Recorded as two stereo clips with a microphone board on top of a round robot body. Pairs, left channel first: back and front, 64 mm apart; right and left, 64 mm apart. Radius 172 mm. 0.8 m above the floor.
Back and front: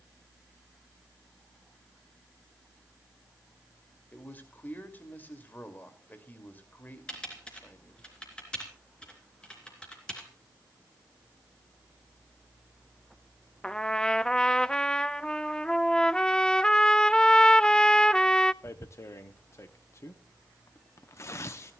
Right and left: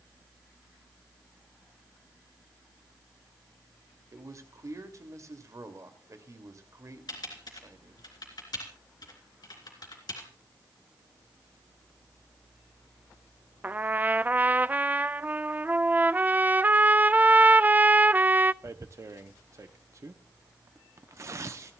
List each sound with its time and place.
4.1 s a man speaking: 120° left, 2.5 m
7.1 s typing on a keyboard: 105° right, 3 m
13.6 s a trumpet: 115° left, 0.5 m
18.6 s tearing paper: 135° left, 0.7 m